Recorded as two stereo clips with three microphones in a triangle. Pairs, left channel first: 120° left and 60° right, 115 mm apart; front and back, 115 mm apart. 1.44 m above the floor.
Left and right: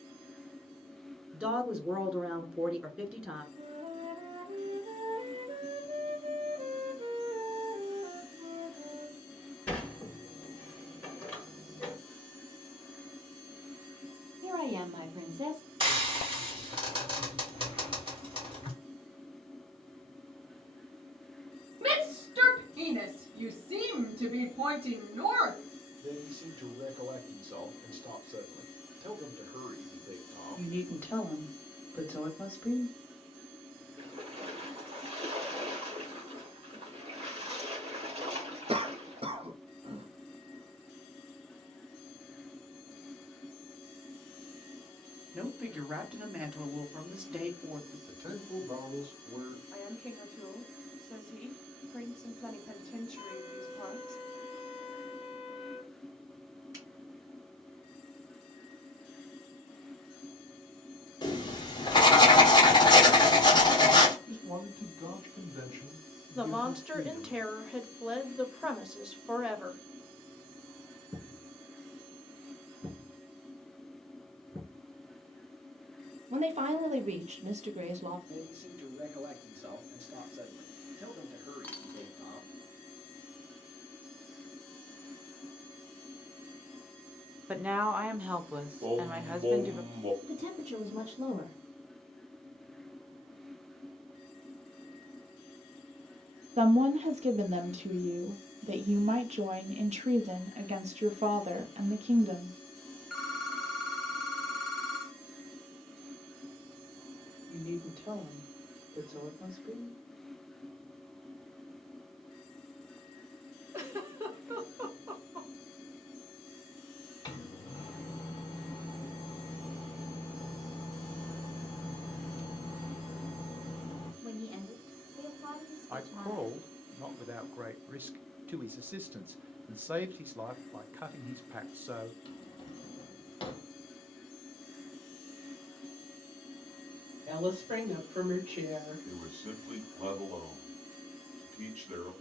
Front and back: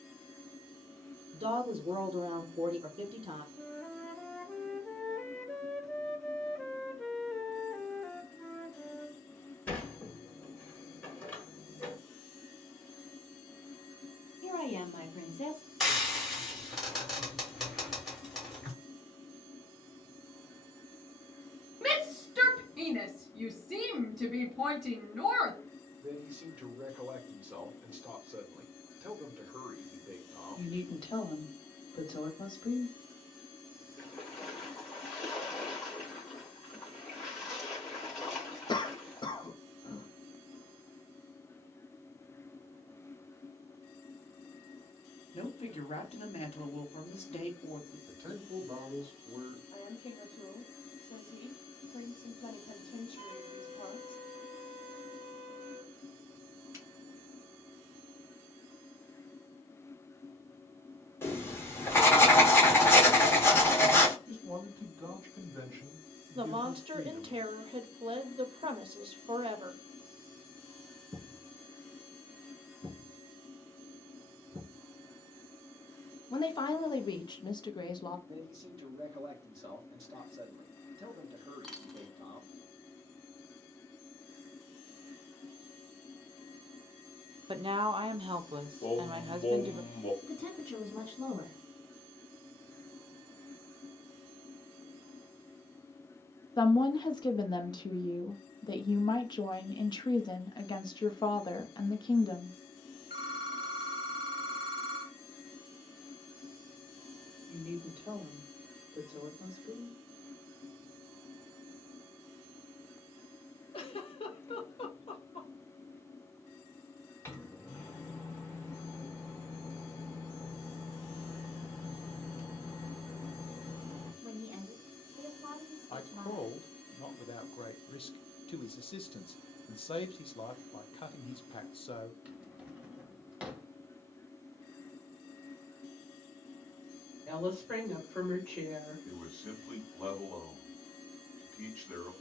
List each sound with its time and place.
1.3 s a woman speaking: 140° right, 1.3 m
3.5 s a flute: 85° right, 0.5 m
9.7 s a sliding door: 55° left, 1.2 m
14.4 s a woman speaking: 10° right, 0.9 m
15.8 s frying: 90° right, 2 m
21.8 s a shout: 90° right, 0.9 m
26.0 s a man speaking: 105° right, 1.4 m
30.6 s a woman speaking: 45° left, 1.3 m
34.0 s a splash: 95° right, 2.5 m
38.7 s a cough: 45° right, 0.7 m
45.3 s a woman speaking: 20° left, 1.1 m
48.1 s a man speaking: 120° right, 2 m
49.7 s a woman speaking: 35° left, 1.1 m
53.2 s a flute: 15° left, 1.6 m
56.7 s a finger snap: 120° right, 1.4 m
61.2 s writing: 70° left, 0.9 m
64.3 s a man speaking: 115° right, 2.5 m
66.3 s a woman speaking: 145° right, 0.7 m
71.1 s a thud: 135° right, 1.8 m
76.3 s a woman speaking: 50° right, 0.6 m
78.3 s a man speaking: 130° right, 1.9 m
81.6 s a dropped coin: 80° left, 0.8 m
87.5 s a woman speaking: 135° right, 0.5 m
88.8 s singing: 25° right, 0.9 m
90.2 s a woman speaking: 70° right, 1.8 m
96.6 s a woman speaking: 50° right, 0.7 m
103.1 s a phone ringing: 145° right, 1.3 m
107.5 s a woman speaking: 95° right, 2.0 m
113.7 s a giggle: straight ahead, 0.8 m
117.2 s a microwave: 65° left, 1.1 m
124.2 s a woman speaking: 110° right, 1.8 m
125.9 s a man speaking: 10° left, 0.5 m
132.2 s a drawer: 105° left, 0.8 m
137.3 s a woman speaking: 80° right, 1.6 m
139.1 s a man speaking: 80° right, 2 m